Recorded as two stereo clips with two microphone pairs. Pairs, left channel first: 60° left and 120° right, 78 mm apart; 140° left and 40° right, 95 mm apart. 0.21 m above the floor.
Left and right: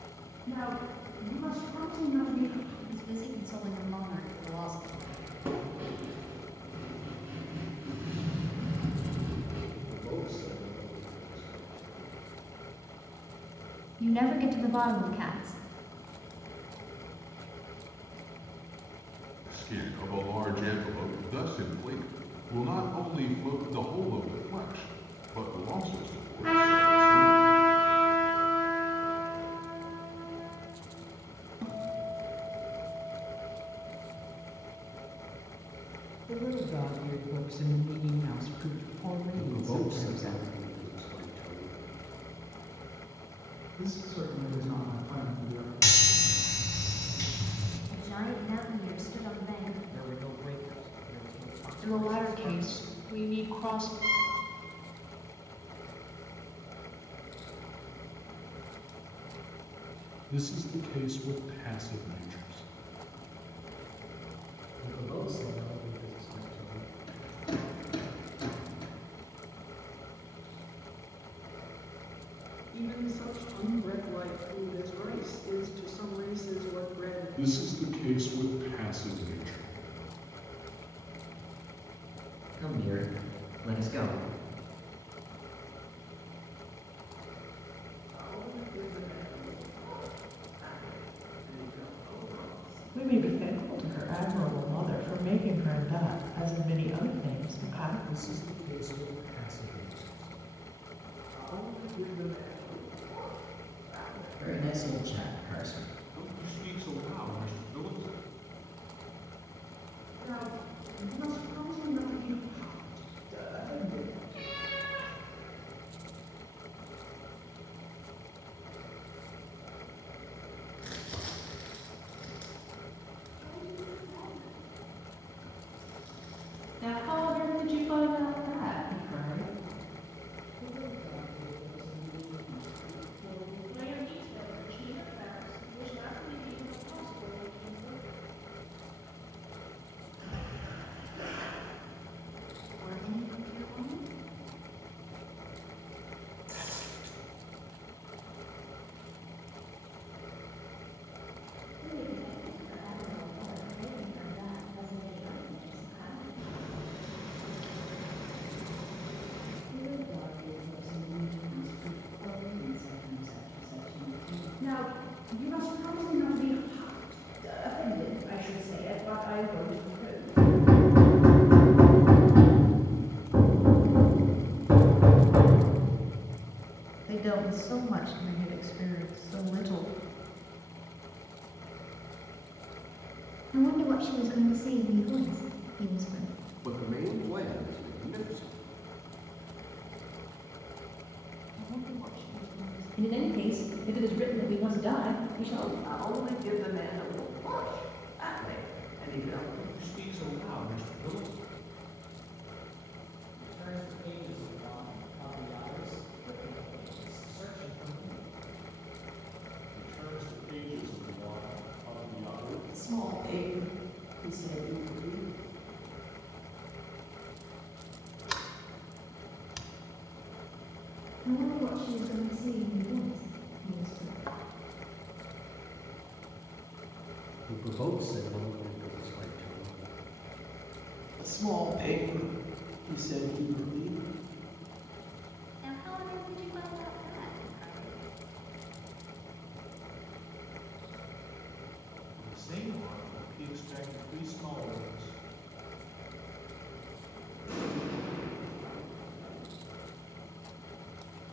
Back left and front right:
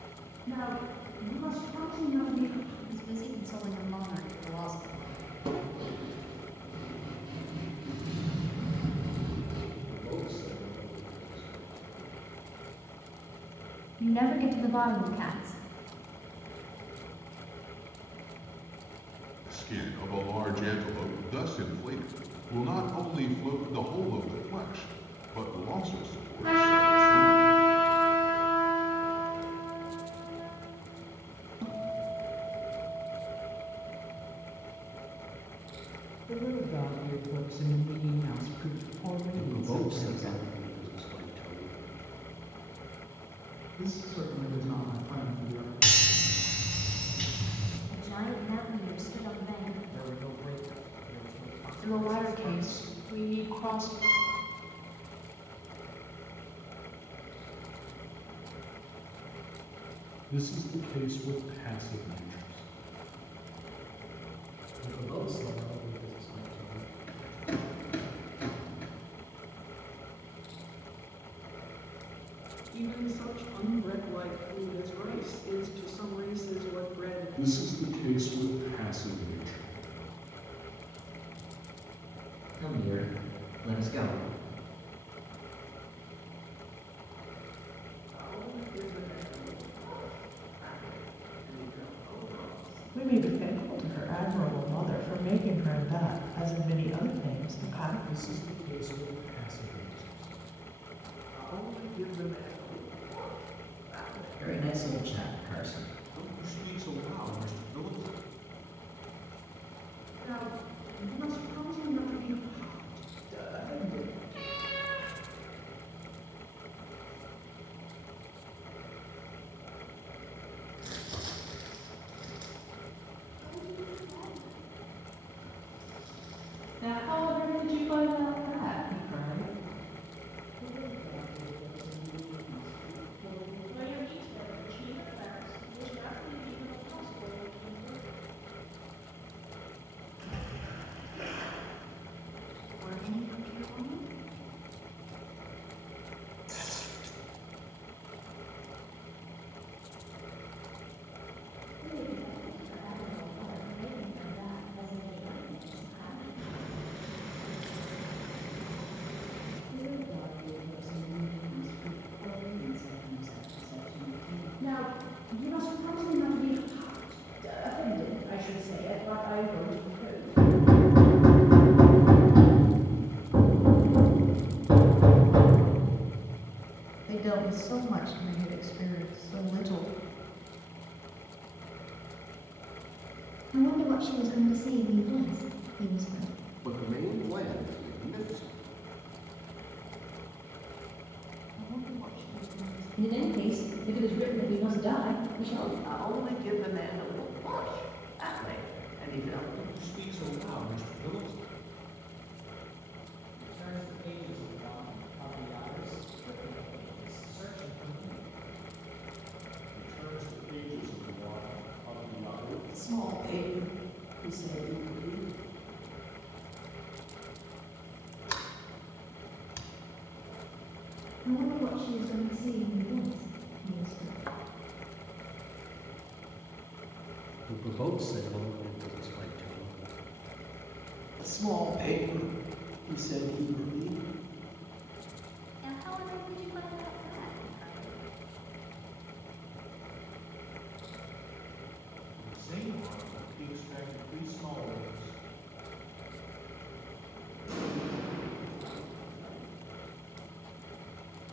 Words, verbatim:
Now, you must come to know me. He's busy consulting a monarch philosophy. You never get to the bottom of cats. The skin of a large antelope, thus inflated, will not only float the whole of the flesh, but will also support several The little dog-eared books in the Meeting House proved already in some sense. This certainly was not my plan for the episode. A giant mountain deer stood on the bank. There were no breakers. There was no talk. In the latter case, we need cross. This is the case with passive natures. If a boat sailed out of the business like even such unbread-like food as rice is to some races what bread. This is the case with passive nature. Come here. Let us go. We may be thankful to her admirable mother for making her in that, as in many other things, a pattern. This is the case with passive natures. Only give them a very nice old chap, Carson. Don't you speak so loud, Mister Phillips. Now, you must promise me not to be offended. Now, how on earth did you find out that? He cried. William E. Taylor, the chain of facts, which rapidly became impossible became perfect. Where can you cook your own? We may be thankful to her admirable mother for making her that, as in many other things, a pattern. The little dog-eared books in the Meeting House proved already in sometimes such and such an entertainment. Now, you must promise me not to be offended, I should say, at what I am going to propose. They dealt with so much and they had experienced so little. I wonder what she was going to say if he was, he whispered. But the main plan is magnificent. I wonder what she was going to say. And in any case, if it is written that we must die, we shall. I'll only give the man a little push. That way. And he fell. Don't you speak so loud, Mister Phillips. He turns the pages of the, of the others, flipping the pages, searching for meaning. He turns the pages of the one of the other. Small paper, he said eagerly. I wonder what she was going to say if he was, he whispered. He provokes said one when it doesn't quite tell him. A small paper, he said eagerly. Now how on earth did you find out that? He cried. From the same article, he extracted three small ones.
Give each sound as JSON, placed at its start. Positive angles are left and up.
{"t": 0.5, "sound": "a woman speaking", "azimuth_deg": 25, "distance_m": 2.0}
{"t": 2.8, "sound": "a woman speaking", "azimuth_deg": -160, "distance_m": 1.1}
{"t": 4.9, "sound": "cutlery clinking", "azimuth_deg": -55, "distance_m": 1.7}
{"t": 9.7, "sound": "a man speaking", "azimuth_deg": -20, "distance_m": 4.0}
{"t": 14.0, "sound": "a woman speaking", "azimuth_deg": 170, "distance_m": 1.1}
{"t": 19.4, "sound": "a man speaking", "azimuth_deg": -110, "distance_m": 1.0}
{"t": 26.4, "sound": "a trumpet", "azimuth_deg": -20, "distance_m": 3.0}
{"t": 31.6, "sound": "a guitar", "azimuth_deg": -50, "distance_m": 1.3}
{"t": 36.3, "sound": "a woman speaking", "azimuth_deg": 120, "distance_m": 1.4}
{"t": 39.4, "sound": "a man speaking", "azimuth_deg": 30, "distance_m": 1.1}
{"t": 43.8, "sound": "a man speaking", "azimuth_deg": -90, "distance_m": 1.7}
{"t": 45.8, "sound": "a chime", "azimuth_deg": 65, "distance_m": 0.9}
{"t": 47.9, "sound": "a woman speaking", "azimuth_deg": 95, "distance_m": 1.5}
{"t": 49.9, "sound": "a man speaking", "azimuth_deg": 120, "distance_m": 1.1}
{"t": 51.8, "sound": "a woman speaking", "azimuth_deg": 120, "distance_m": 1.0}
{"t": 54.0, "sound": "a violin", "azimuth_deg": -80, "distance_m": 2.5}
{"t": 60.3, "sound": "a man speaking", "azimuth_deg": 170, "distance_m": 1.0}
{"t": 64.8, "sound": "a man speaking", "azimuth_deg": 60, "distance_m": 2.5}
{"t": 67.1, "sound": "a rattle", "azimuth_deg": 70, "distance_m": 1.0}
{"t": 72.7, "sound": "a woman speaking", "azimuth_deg": 45, "distance_m": 2.0}
{"t": 77.4, "sound": "a man speaking", "azimuth_deg": -40, "distance_m": 1.8}
{"t": 82.6, "sound": "a man speaking", "azimuth_deg": -35, "distance_m": 2.5}
{"t": 88.1, "sound": "a man speaking", "azimuth_deg": -75, "distance_m": 3.0}
{"t": 93.0, "sound": "a woman speaking", "azimuth_deg": -160, "distance_m": 1.5}
{"t": 98.1, "sound": "a man speaking", "azimuth_deg": 95, "distance_m": 2.0}
{"t": 101.3, "sound": "a man speaking", "azimuth_deg": -110, "distance_m": 2.5}
{"t": 104.4, "sound": "a man speaking", "azimuth_deg": -100, "distance_m": 2.0}
{"t": 106.2, "sound": "a man speaking", "azimuth_deg": -55, "distance_m": 1.4}
{"t": 110.2, "sound": "a woman speaking", "azimuth_deg": -85, "distance_m": 2.5}
{"t": 114.3, "sound": "a cat meowing", "azimuth_deg": 55, "distance_m": 1.7}
{"t": 120.8, "sound": "crumpling", "azimuth_deg": -10, "distance_m": 1.5}
{"t": 126.8, "sound": "a woman speaking", "azimuth_deg": -25, "distance_m": 1.5}
{"t": 130.6, "sound": "a woman speaking", "azimuth_deg": -5, "distance_m": 3.0}
{"t": 133.7, "sound": "a woman speaking", "azimuth_deg": 0, "distance_m": 4.0}
{"t": 140.2, "sound": "a splash", "azimuth_deg": -90, "distance_m": 3.0}
{"t": 142.8, "sound": "a woman speaking", "azimuth_deg": 45, "distance_m": 2.0}
{"t": 146.5, "sound": "tearing paper", "azimuth_deg": -135, "distance_m": 0.9}
{"t": 151.8, "sound": "a woman speaking", "azimuth_deg": -55, "distance_m": 3.0}
{"t": 156.4, "sound": "boiling", "azimuth_deg": 50, "distance_m": 1.3}
{"t": 159.7, "sound": "a woman speaking", "azimuth_deg": -70, "distance_m": 1.9}
{"t": 164.6, "sound": "a woman speaking", "azimuth_deg": -5, "distance_m": 3.5}
{"t": 170.4, "sound": "hammering", "azimuth_deg": -65, "distance_m": 1.3}
{"t": 177.1, "sound": "a woman speaking", "azimuth_deg": 95, "distance_m": 1.3}
{"t": 183.5, "sound": "a woman speaking", "azimuth_deg": -15, "distance_m": 2.0}
{"t": 186.6, "sound": "a man speaking", "azimuth_deg": -80, "distance_m": 1.3}
{"t": 191.6, "sound": "a woman speaking", "azimuth_deg": 10, "distance_m": 1.5}
{"t": 193.0, "sound": "a man speaking", "azimuth_deg": -5, "distance_m": 4.0}
{"t": 195.8, "sound": "a man speaking", "azimuth_deg": 60, "distance_m": 2.0}
{"t": 199.5, "sound": "a man speaking", "azimuth_deg": -5, "distance_m": 3.0}
{"t": 203.4, "sound": "a man speaking", "azimuth_deg": 20, "distance_m": 2.0}
{"t": 209.8, "sound": "a man speaking", "azimuth_deg": -50, "distance_m": 1.5}
{"t": 212.7, "sound": "a woman speaking", "azimuth_deg": -80, "distance_m": 1.6}
{"t": 218.3, "sound": "a sliding door", "azimuth_deg": 150, "distance_m": 0.8}
{"t": 221.2, "sound": "a woman speaking", "azimuth_deg": 20, "distance_m": 1.7}
{"t": 224.3, "sound": "a thud", "azimuth_deg": 65, "distance_m": 0.7}
{"t": 227.5, "sound": "a man speaking", "azimuth_deg": 55, "distance_m": 1.1}
{"t": 231.2, "sound": "a woman speaking", "azimuth_deg": -80, "distance_m": 1.4}
{"t": 235.6, "sound": "a woman speaking", "azimuth_deg": -75, "distance_m": 1.6}
{"t": 242.2, "sound": "a man speaking", "azimuth_deg": -35, "distance_m": 1.3}
{"t": 247.5, "sound": "an explosion", "azimuth_deg": 10, "distance_m": 1.9}